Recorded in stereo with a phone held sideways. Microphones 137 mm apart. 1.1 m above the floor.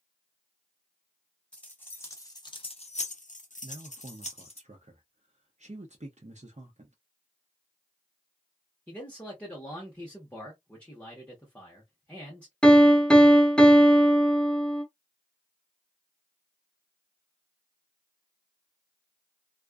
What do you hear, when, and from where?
1.5 s keys jangling: 10° left (ahead or behind), 0.9 m; by 4.6 s 45° left (ahead or behind), 0.9 m
3.6 s a man speaking: 60° right (ahead or behind), 0.5 m
8.9 s a man speaking: 10° left (ahead or behind), 0.9 m
12.6 s a piano: 5° left (ahead or behind), 0.5 m